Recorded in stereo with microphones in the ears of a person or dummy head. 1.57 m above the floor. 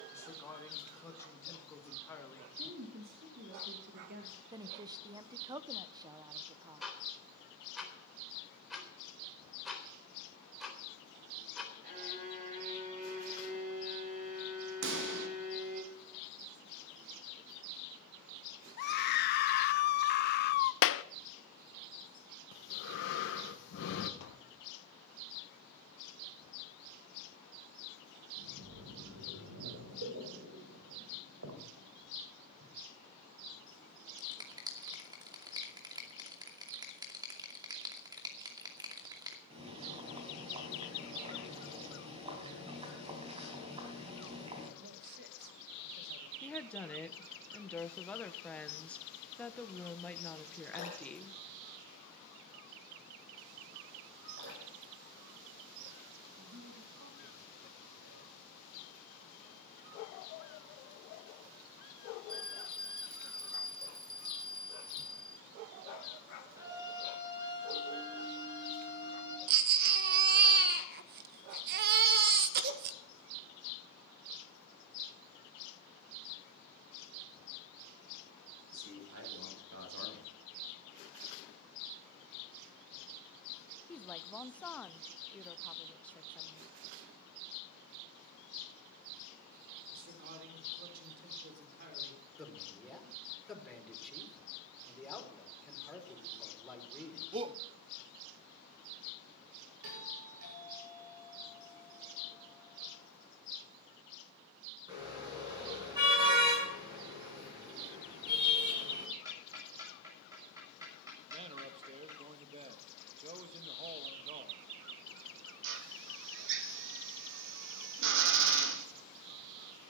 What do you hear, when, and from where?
0.1 s a man speaking: 15° left (ahead or behind), 2.5 m
2.6 s a woman speaking: 55° right (ahead or behind), 2.5 m
4.5 s a woman speaking: 20° right (ahead or behind), 0.7 m
6.8 s ticking: centre (ahead or behind), 3.5 m
11.8 s a violin: 45° right (ahead or behind), 7 m
14.8 s a pop: 60° right (ahead or behind), 2 m
18.8 s a scream: 50° left (ahead or behind), 0.8 m
20.8 s a clap: 65° left (ahead or behind), 0.6 m
22.5 s breathing: 65° left (ahead or behind), 1.9 m
24.2 s tapping: 85° left, 2.5 m
28.4 s a splash: 70° right (ahead or behind), 4 m
34.2 s a finger snap: 15° right (ahead or behind), 2.5 m
39.5 s boiling: 25° right (ahead or behind), 3.5 m
44.8 s a man speaking: 55° right (ahead or behind), 1.6 m
46.4 s a woman speaking: 5° left (ahead or behind), 1.3 m
50.7 s dripping: 40° left (ahead or behind), 4.5 m
54.4 s dripping: 65° right (ahead or behind), 8.5 m
56.4 s a man speaking: 85° right, 3.5 m
62.3 s a bell: 15° right (ahead or behind), 0.8 m
66.6 s a scream: 15° right (ahead or behind), 5 m
69.5 s a baby crying: 55° right (ahead or behind), 1.2 m
78.7 s a man speaking: 80° right, 7 m
83.9 s a woman speaking: 10° left (ahead or behind), 0.5 m
89.9 s a man speaking: 55° right (ahead or behind), 4 m
92.4 s a man speaking: centre (ahead or behind), 4.5 m
97.3 s a shout: 35° right (ahead or behind), 0.8 m
99.8 s a doorbell: 75° right (ahead or behind), 8.5 m
104.9 s a car horn: 20° right (ahead or behind), 9 m
109.2 s ticking: 10° right (ahead or behind), 7 m
111.3 s a man speaking: 30° right (ahead or behind), 1.5 m
115.6 s a drill: 60° right (ahead or behind), 0.8 m